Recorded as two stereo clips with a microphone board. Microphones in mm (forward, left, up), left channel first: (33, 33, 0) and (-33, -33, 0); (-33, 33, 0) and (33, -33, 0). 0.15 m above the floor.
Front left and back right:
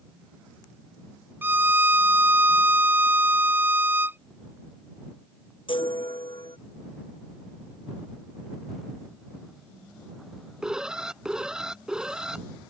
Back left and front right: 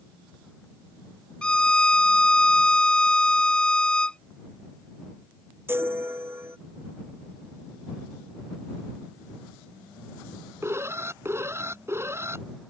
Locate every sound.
1.4 s a violin: 160° right
5.7 s a chime: 20° left
10.6 s an alarm: 60° right